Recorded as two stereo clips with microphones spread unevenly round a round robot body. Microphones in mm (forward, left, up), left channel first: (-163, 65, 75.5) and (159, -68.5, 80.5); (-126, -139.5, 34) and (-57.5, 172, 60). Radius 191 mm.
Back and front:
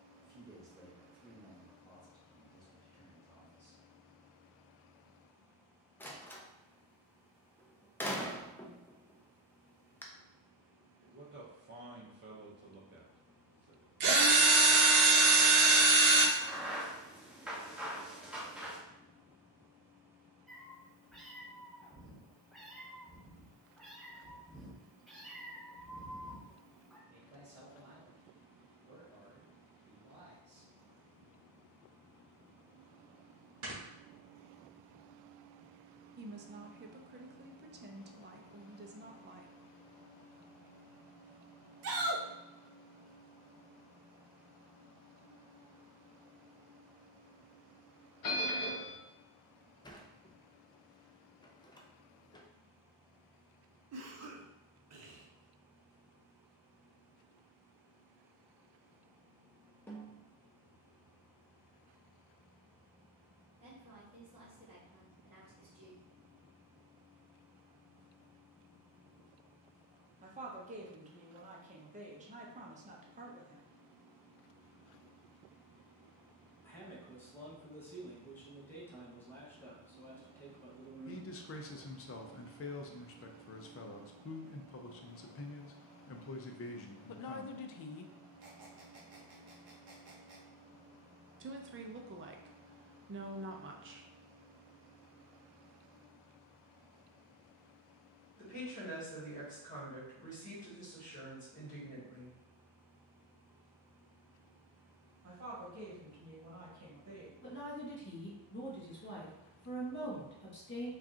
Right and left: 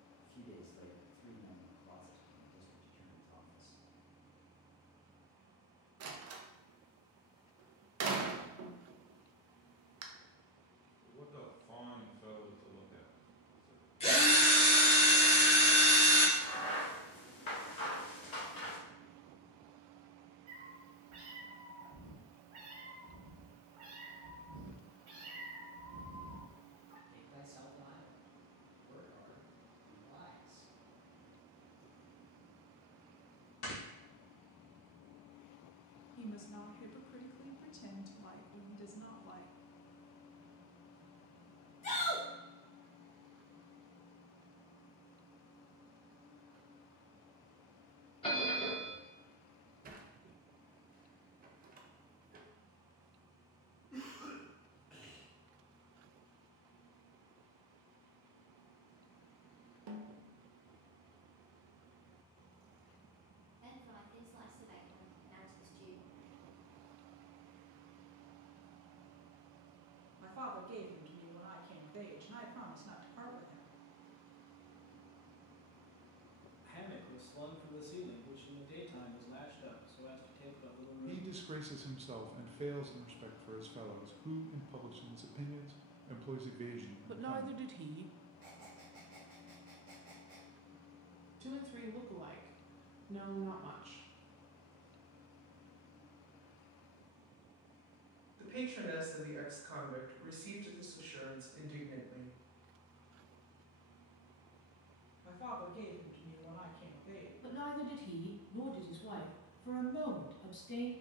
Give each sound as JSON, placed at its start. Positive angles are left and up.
{"t": 0.2, "sound": "a man speaking", "azimuth_deg": -70, "distance_m": 0.7}
{"t": 6.0, "sound": "a door slam", "azimuth_deg": 75, "distance_m": 0.6}
{"t": 11.0, "sound": "a man speaking", "azimuth_deg": -40, "distance_m": 0.7}
{"t": 14.0, "sound": "a drill", "azimuth_deg": -35, "distance_m": 0.8}
{"t": 16.4, "sound": "a crack", "azimuth_deg": -110, "distance_m": 1.3}
{"t": 20.5, "sound": "a cat meowing", "azimuth_deg": 65, "distance_m": 1.6}
{"t": 27.1, "sound": "a man speaking", "azimuth_deg": 40, "distance_m": 1.4}
{"t": 33.6, "sound": "snoring", "azimuth_deg": -75, "distance_m": 1.1}
{"t": 36.2, "sound": "a woman speaking", "azimuth_deg": -75, "distance_m": 0.6}
{"t": 41.8, "sound": "a shout", "azimuth_deg": -50, "distance_m": 0.6}
{"t": 48.2, "sound": "a bell", "azimuth_deg": -175, "distance_m": 1.0}
{"t": 49.8, "sound": "a sliding door", "azimuth_deg": 100, "distance_m": 0.5}
{"t": 53.9, "sound": "a cough", "azimuth_deg": -20, "distance_m": 0.8}
{"t": 59.9, "sound": "a snare drum", "azimuth_deg": 75, "distance_m": 0.6}
{"t": 63.6, "sound": "a woman speaking", "azimuth_deg": 50, "distance_m": 1.4}
{"t": 70.2, "sound": "a woman speaking", "azimuth_deg": 45, "distance_m": 0.8}
{"t": 76.6, "sound": "a man speaking", "azimuth_deg": -125, "distance_m": 1.2}
{"t": 81.1, "sound": "a man speaking", "azimuth_deg": 145, "distance_m": 0.5}
{"t": 87.1, "sound": "a woman speaking", "azimuth_deg": 135, "distance_m": 0.5}
{"t": 88.4, "sound": "a squeak", "azimuth_deg": 15, "distance_m": 0.7}
{"t": 91.4, "sound": "a woman speaking", "azimuth_deg": 15, "distance_m": 0.6}
{"t": 98.4, "sound": "a woman speaking", "azimuth_deg": 90, "distance_m": 1.7}
{"t": 105.2, "sound": "a woman speaking", "azimuth_deg": -50, "distance_m": 1.3}
{"t": 107.4, "sound": "a woman speaking", "azimuth_deg": -150, "distance_m": 1.7}